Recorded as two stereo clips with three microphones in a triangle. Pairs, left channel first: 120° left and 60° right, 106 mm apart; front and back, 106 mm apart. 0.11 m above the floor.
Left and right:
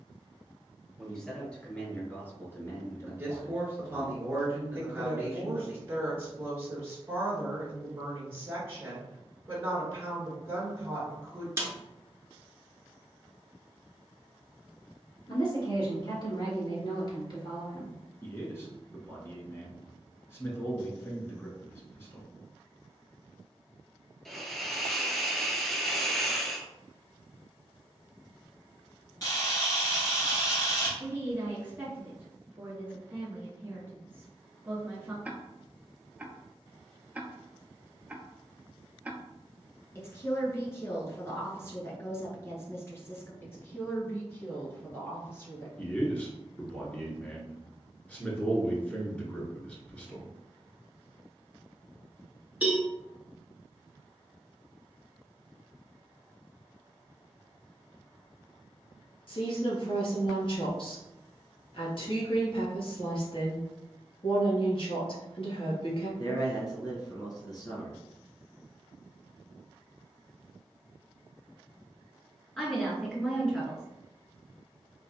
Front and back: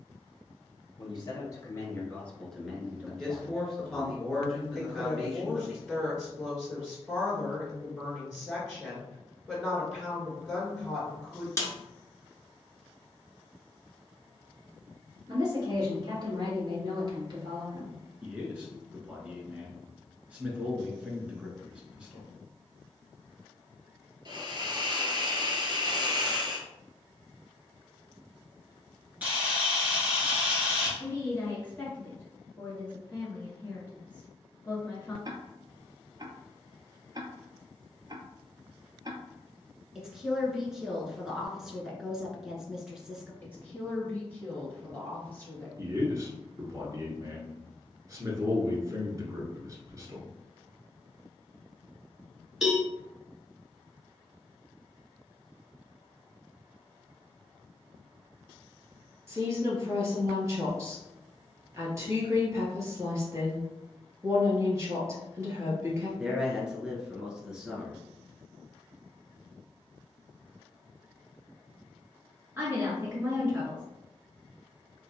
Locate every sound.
1.0 s a man speaking: 35° left, 1.9 m; by 4.1 s 170° left, 1.6 m
3.1 s a man speaking: 75° right, 1.6 m
4.8 s a woman speaking: 100° right, 1.5 m
11.6 s a snare drum: 25° right, 1.0 m
15.3 s a woman speaking: 150° left, 1.9 m
18.2 s a man speaking: 120° left, 1.1 m
24.2 s a hiss: 155° right, 0.7 m
29.2 s a camera shutter: 115° left, 1.7 m
31.0 s a woman speaking: 25° right, 1.1 m
35.2 s ticking: 135° right, 0.5 m
40.0 s a woman speaking: 100° left, 1.1 m
43.4 s a woman speaking: 65° left, 1.8 m
45.8 s a man speaking: 175° right, 1.2 m
52.6 s a cowbell: 105° right, 0.9 m
59.3 s a woman speaking: 125° left, 1.7 m
66.2 s a man speaking: 100° left, 1.3 m
72.6 s a woman speaking: 165° right, 1.2 m